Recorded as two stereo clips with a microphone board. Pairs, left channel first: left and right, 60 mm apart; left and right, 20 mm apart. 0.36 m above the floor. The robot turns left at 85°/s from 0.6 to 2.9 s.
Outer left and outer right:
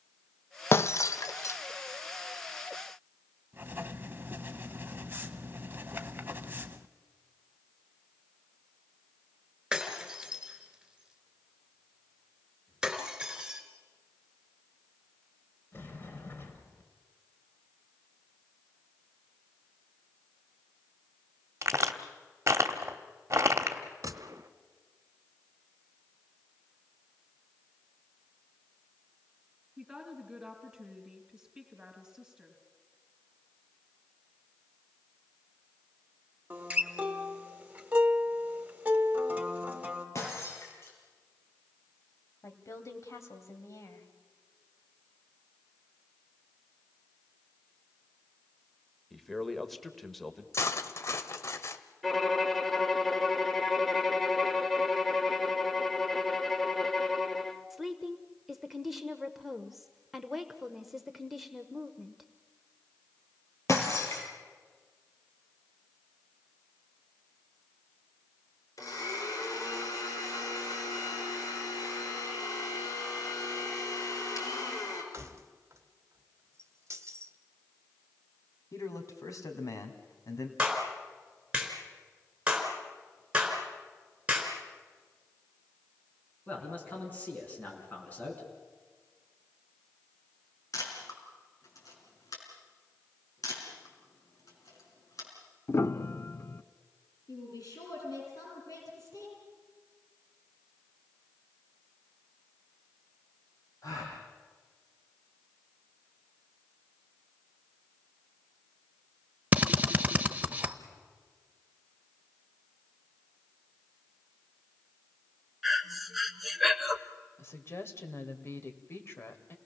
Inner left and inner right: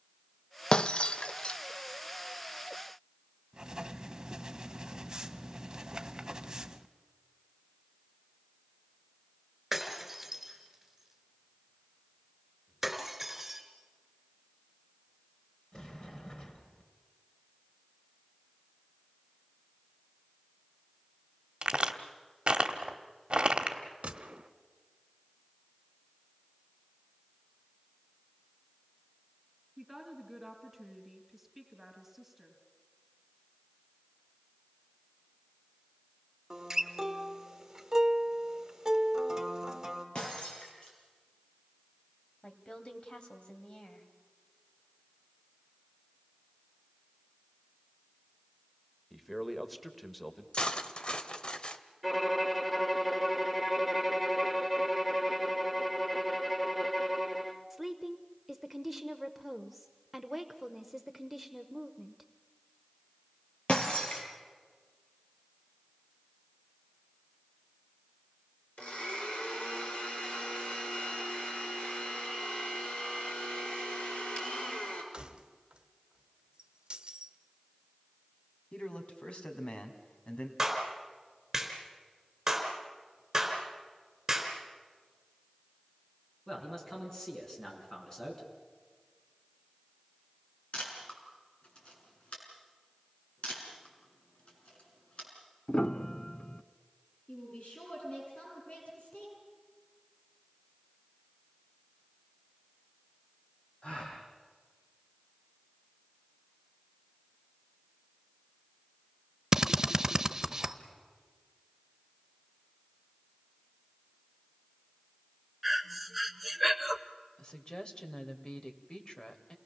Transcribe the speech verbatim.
He thought it a good opportunity to speak about his sister. Like building castles in the air. He fairly outstripped himself in... Sleeping is the condition of repose, and wakefulness is the condition of movement. Peter looked first at the man, and then... Well, he must come and see us now you've found us out. He will be sure to make some great mistake. A suggestion that the Vedic Vitra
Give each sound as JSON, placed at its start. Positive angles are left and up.
{"t": 0.7, "sound": "breaking glass", "side_deg": 40, "distance_m": 0.7}
{"t": 3.5, "sound": "writing", "side_deg": -35, "distance_m": 0.7}
{"t": 9.7, "sound": "breaking glass", "side_deg": -10, "distance_m": 3.0}
{"t": 15.7, "sound": "a sliding door", "side_deg": 40, "distance_m": 3.0}
{"t": 21.6, "sound": "a crack", "side_deg": -50, "distance_m": 1.2}
{"t": 24.0, "sound": "a gunshot", "side_deg": -70, "distance_m": 1.1}
{"t": 29.8, "sound": "a woman speaking", "side_deg": -15, "distance_m": 2.5}
{"t": 36.5, "sound": "a guitar", "side_deg": -25, "distance_m": 1.5}
{"t": 40.1, "sound": "breaking glass", "side_deg": 50, "distance_m": 6.0}
{"t": 42.4, "sound": "a woman speaking", "side_deg": 55, "distance_m": 2.5}
{"t": 49.1, "sound": "a man speaking", "side_deg": 0, "distance_m": 1.3}
{"t": 50.5, "sound": "cutlery clinking", "side_deg": 50, "distance_m": 1.0}
{"t": 52.0, "sound": "a violin", "side_deg": 5, "distance_m": 0.8}
{"t": 57.7, "sound": "a woman speaking", "side_deg": -5, "distance_m": 0.9}
{"t": 63.7, "sound": "breaking glass", "side_deg": 55, "distance_m": 4.5}
{"t": 68.8, "sound": "a blender", "side_deg": 75, "distance_m": 5.0}
{"t": 75.1, "sound": "keys jangling", "side_deg": -50, "distance_m": 1.4}
{"t": 78.7, "sound": "a man speaking", "side_deg": 65, "distance_m": 2.5}
{"t": 80.6, "sound": "a clap", "side_deg": -15, "distance_m": 4.0}
{"t": 86.5, "sound": "a man speaking", "side_deg": 25, "distance_m": 5.0}
{"t": 90.7, "sound": "a camera shutter", "side_deg": 65, "distance_m": 5.0}
{"t": 95.7, "sound": "a piano", "side_deg": 50, "distance_m": 0.7}
{"t": 97.3, "sound": "a woman speaking", "side_deg": 85, "distance_m": 9.0}
{"t": 103.8, "sound": "a gasp", "side_deg": 75, "distance_m": 6.0}
{"t": 109.5, "sound": "a drill", "side_deg": -30, "distance_m": 0.6}
{"t": 115.6, "sound": "breathing", "side_deg": -5, "distance_m": 0.8}
{"t": 117.4, "sound": "a woman speaking", "side_deg": 45, "distance_m": 1.5}